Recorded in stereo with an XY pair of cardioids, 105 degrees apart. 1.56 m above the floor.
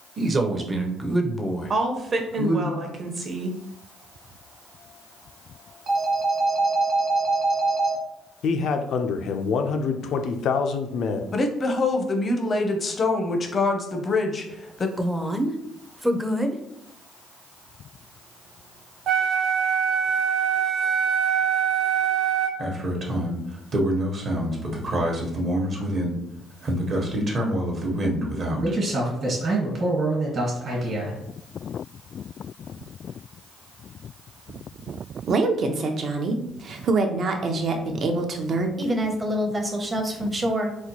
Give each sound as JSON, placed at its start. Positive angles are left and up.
{"t": 0.2, "sound": "a man speaking", "azimuth_deg": -40, "distance_m": 0.9}
{"t": 1.7, "sound": "a woman speaking", "azimuth_deg": -40, "distance_m": 0.9}
{"t": 5.9, "sound": "a phone ringing", "azimuth_deg": -45, "distance_m": 1.5}
{"t": 8.4, "sound": "a man speaking", "azimuth_deg": 65, "distance_m": 0.5}
{"t": 11.3, "sound": "a woman speaking", "azimuth_deg": 35, "distance_m": 0.7}
{"t": 15.0, "sound": "a woman speaking", "azimuth_deg": -5, "distance_m": 0.5}
{"t": 19.1, "sound": "a flute", "azimuth_deg": -70, "distance_m": 0.6}
{"t": 22.6, "sound": "a man speaking", "azimuth_deg": -50, "distance_m": 1.1}
{"t": 28.6, "sound": "a man speaking", "azimuth_deg": -45, "distance_m": 1.5}
{"t": 35.3, "sound": "a woman speaking", "azimuth_deg": -50, "distance_m": 0.7}
{"t": 38.8, "sound": "a woman speaking", "azimuth_deg": -20, "distance_m": 0.8}